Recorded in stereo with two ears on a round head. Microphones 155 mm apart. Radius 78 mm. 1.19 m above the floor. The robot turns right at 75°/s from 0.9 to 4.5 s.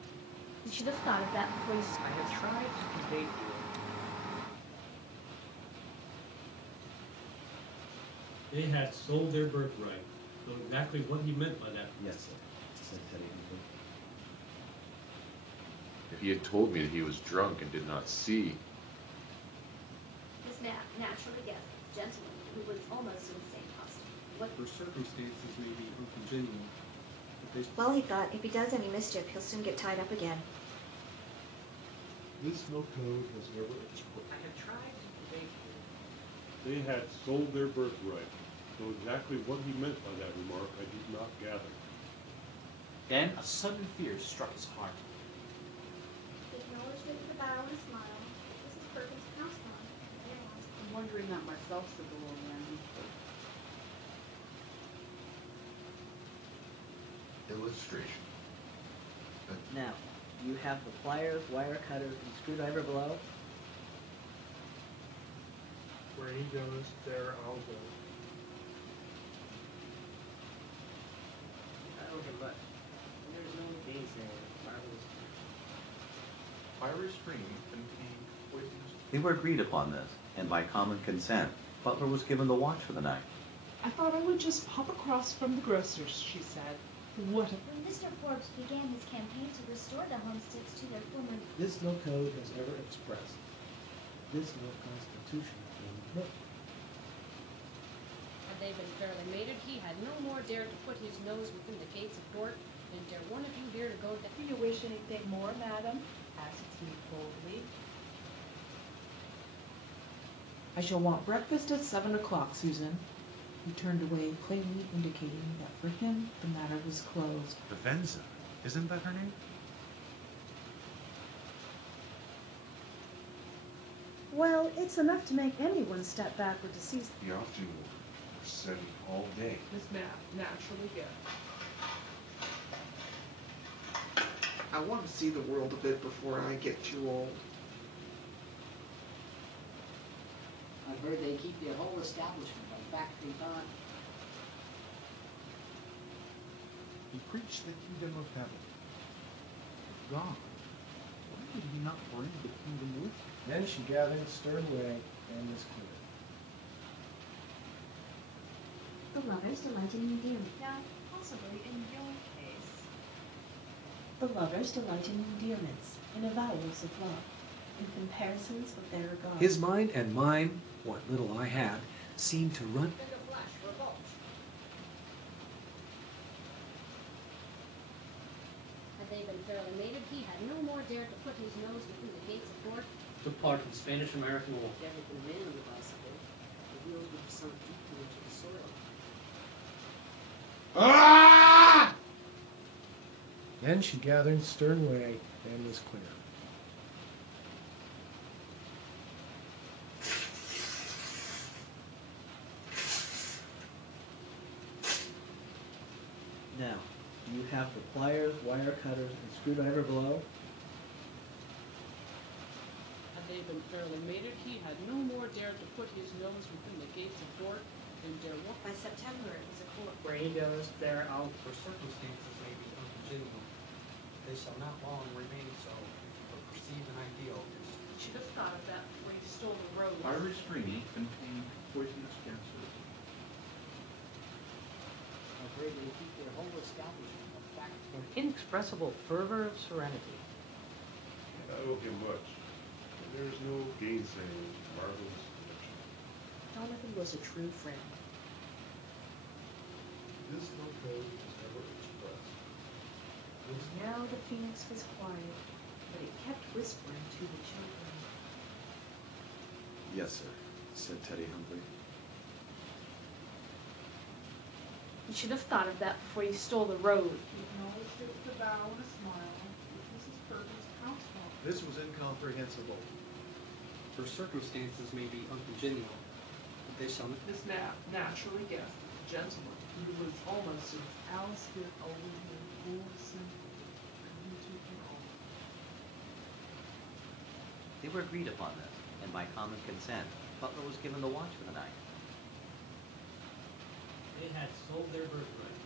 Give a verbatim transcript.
You should have thought of that before you started. I have tried to convey to you. They had sold their birthright. So exactly what he meant by that. Yes, sir. said Teddy. If he had told me that he was drunk and did not see. Miss Knapp naturally guessed the gentleman who was almost in the same costume. What for circumstances may be uncongenial. Well, he thought, if he does any mischief, he'll soon get tied up again. This no code has never expressed. I have tried to convey to you. They had sold their birthright. So exactly what he meant by that remark, I did not gather. Then a sudden fear struck his heart. He acknowledged it with a bow and a smile. Missus Perkins pounced on it and ran on. I'm wondering that myself, said the little man ruefully. Illustration. Now, do you have the pliers, wire cutter, and screwdriver below? Where he goes, there I'll go. I overlooked. And there's no gainsaying marvelous. Irish Stream contained poisonous. They were agreed upon this, and by common consent, Butler was given the watch for the night. I thought I would just pop across from the grocer's, she said. What? When Mister Forbes began his campaign to restore the homesteads to their former... This no code has ever expressed. This no constitution can permit. Had they been fairly mated, he had no more dared to put his nose within the gates of Dort than dare one of you here to go down. Do you wish anything more, madam? Asked he boldly. I shall want breakfast at seven o'clock, Susan. He turned away, plainly indicating that for him the matter was closed. Vivenza, isn't that her name? Well, it's enough to make anyone step backward to seize. He often said it all day. Miss Knapp naturally guessed. I want to see the world a bit before I get too old. I've heard they keep their whole establishment on factory time. He preached the kingdom of heaven. But God, why did he not bring the kingdom with him? Then she gathered, stirred away, and was clear. The lovers delight in endearment. Now, possibly in your case. The lovers delight in endearments, in avowals of love, in comparisons of their regard. His mind and mine, what little I had, seemed to run. Take a flash for a bulge. Had they been fairly mated, he had no more dared to put his nose within the gates of Dort. Took part in the Spanish-American War. If there had been a man on the bicycle, the wheels would have sunk deeply into the soil. Ah! Then she gathered, stirred away, and was clear. Now, do you have the pliers, wire cutters, and screwdriver below? Had they been fairly mated, he had no more dared to put his nose within the gates of Dort than dare walk. By September, it was a court. Where he goes, there out. For circumstances may be uncongenial. They shall not long remain so, if you but perceive an ideal. You should have thought of that before you stole the rose. Irish Stream contained poisonous gases. I've heard they keep their whole establishment on fact. An inexpressible fervor of serenity. I owe him much, and there is no gainsaying marvelous connection. Jonathan was a true friend. This no code has never expressed. Now the phoenix was quiet, but it kept whispering to the children. Yes, sir, said Teddy humbly. You should have thought of that before you stole the road. He acknowledged it with a bow and a smile, which Missus Perkins pounced on. This was incomprehensible. For circumstances may be uncongenial, but they shall not. Miss Knapp naturally guessed that the gentleman who was almost as Alice did over him full sympathy and he took her own. They were agreed upon this, and by common consent, Butler was given the watch for the night. They had sold their birthright.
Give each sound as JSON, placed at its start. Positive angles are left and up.
{"t": 0.7, "sound": "a woman speaking", "azimuth_deg": 140, "distance_m": 0.7}
{"t": 2.0, "sound": "a man speaking", "azimuth_deg": -145, "distance_m": 1.0}
{"t": 8.5, "sound": "a man speaking", "side_deg": 85, "distance_m": 1.4}
{"t": 12.0, "sound": "a man speaking", "side_deg": 60, "distance_m": 0.6}
{"t": 16.1, "sound": "a man speaking", "side_deg": 10, "distance_m": 0.6}
{"t": 20.4, "sound": "a woman speaking", "side_deg": 10, "distance_m": 2.0}
{"t": 24.6, "sound": "a man speaking", "side_deg": 85, "distance_m": 0.8}
{"t": 27.8, "sound": "a woman speaking", "side_deg": -10, "distance_m": 0.7}
{"t": 32.4, "sound": "a man speaking", "side_deg": -20, "distance_m": 1.4}
{"t": 34.3, "sound": "a man speaking", "side_deg": 45, "distance_m": 1.6}
{"t": 36.6, "sound": "a man speaking", "side_deg": 15, "distance_m": 0.5}
{"t": 43.1, "sound": "a man speaking", "side_deg": 20, "distance_m": 1.0}
{"t": 46.5, "sound": "a woman speaking", "side_deg": 25, "distance_m": 2.0}
{"t": 50.8, "sound": "a woman speaking", "side_deg": 30, "distance_m": 1.7}
{"t": 57.5, "sound": "a man speaking", "side_deg": 10, "distance_m": 2.0}
{"t": 59.7, "sound": "a man speaking", "side_deg": 5, "distance_m": 0.7}
{"t": 66.2, "sound": "a man speaking", "side_deg": 20, "distance_m": 2.0}
{"t": 71.8, "sound": "a man speaking", "side_deg": 25, "distance_m": 1.9}
{"t": 76.8, "sound": "a man speaking", "side_deg": 5, "distance_m": 1.8}
{"t": 79.1, "sound": "a man speaking", "side_deg": 15, "distance_m": 0.7}
{"t": 83.8, "sound": "a woman speaking", "side_deg": -30, "distance_m": 1.1}
{"t": 87.7, "sound": "a woman speaking", "side_deg": 35, "distance_m": 1.2}
{"t": 91.6, "sound": "a man speaking", "side_deg": 20, "distance_m": 0.7}
{"t": 98.5, "sound": "a woman speaking", "side_deg": -30, "distance_m": 0.7}
{"t": 104.4, "sound": "a woman speaking", "side_deg": -10, "distance_m": 0.9}
{"t": 110.8, "sound": "a woman speaking", "side_deg": 30, "distance_m": 0.8}
{"t": 117.7, "sound": "a man speaking", "side_deg": -75, "distance_m": 0.5}
{"t": 124.3, "sound": "a woman speaking", "side_deg": 15, "distance_m": 0.6}
{"t": 127.2, "sound": "a man speaking", "side_deg": 25, "distance_m": 1.3}
{"t": 129.7, "sound": "a woman speaking", "side_deg": 0, "distance_m": 1.1}
{"t": 131.2, "sound": "scissors", "side_deg": 30, "distance_m": 1.0}
{"t": 134.7, "sound": "a woman speaking", "side_deg": -15, "distance_m": 1.9}
{"t": 140.8, "sound": "a man speaking", "side_deg": 30, "distance_m": 2.5}
{"t": 147.1, "sound": "a man speaking", "side_deg": 25, "distance_m": 0.5}
{"t": 153.4, "sound": "a man speaking", "side_deg": -15, "distance_m": 1.6}
{"t": 159.1, "sound": "a woman speaking", "side_deg": 85, "distance_m": 0.6}
{"t": 160.6, "sound": "a woman speaking", "side_deg": 0, "distance_m": 2.0}
{"t": 164.2, "sound": "a woman speaking", "side_deg": -15, "distance_m": 2.5}
{"t": 169.4, "sound": "a man speaking", "side_deg": 5, "distance_m": 0.5}
{"t": 173.0, "sound": "a man speaking", "side_deg": 25, "distance_m": 2.0}
{"t": 179.0, "sound": "a woman speaking", "side_deg": -15, "distance_m": 1.7}
{"t": 183.2, "sound": "a man speaking", "side_deg": 55, "distance_m": 1.4}
{"t": 184.8, "sound": "a woman speaking", "side_deg": -15, "distance_m": 2.0}
{"t": 190.8, "sound": "a scream", "side_deg": 20, "distance_m": 1.6}
{"t": 193.6, "sound": "a man speaking", "side_deg": -65, "distance_m": 0.5}
{"t": 200.0, "sound": "tearing paper", "side_deg": 15, "distance_m": 1.6}
{"t": 206.5, "sound": "a man speaking", "side_deg": 40, "distance_m": 0.6}
{"t": 213.2, "sound": "a woman speaking", "side_deg": 30, "distance_m": 0.7}
{"t": 218.6, "sound": "a woman speaking", "side_deg": 5, "distance_m": 1.7}
{"t": 220.0, "sound": "a man speaking", "side_deg": 55, "distance_m": 1.3}
{"t": 221.4, "sound": "a man speaking", "side_deg": 5, "distance_m": 2.0}
{"t": 227.9, "sound": "a woman speaking", "side_deg": 65, "distance_m": 1.4}
{"t": 230.0, "sound": "a man speaking", "side_deg": 35, "distance_m": 1.2}
{"t": 235.4, "sound": "a man speaking", "side_deg": 15, "distance_m": 1.0}
{"t": 237.9, "sound": "a man speaking", "side_deg": -10, "distance_m": 0.6}
{"t": 241.3, "sound": "a man speaking", "side_deg": 40, "distance_m": 0.9}
{"t": 246.5, "sound": "a woman speaking", "side_deg": 15, "distance_m": 0.7}
{"t": 250.2, "sound": "a man speaking", "side_deg": 5, "distance_m": 2.0}
{"t": 253.5, "sound": "a woman speaking", "side_deg": -10, "distance_m": 0.9}
{"t": 259.9, "sound": "a man speaking", "side_deg": 5, "distance_m": 0.6}
{"t": 265.1, "sound": "a woman speaking", "side_deg": 0, "distance_m": 0.8}
{"t": 267.3, "sound": "a woman speaking", "side_deg": 35, "distance_m": 1.7}
{"t": 271.4, "sound": "a man speaking", "side_deg": 55, "distance_m": 1.0}
{"t": 274.0, "sound": "a man speaking", "side_deg": 10, "distance_m": 1.0}
{"t": 277.2, "sound": "a woman speaking", "side_deg": 10, "distance_m": 1.8}
{"t": 281.1, "sound": "a woman speaking", "side_deg": -20, "distance_m": 1.3}
{"t": 287.8, "sound": "a man speaking", "side_deg": 5, "distance_m": 0.6}
{"t": 294.1, "sound": "a man speaking", "side_deg": 25, "distance_m": 2.5}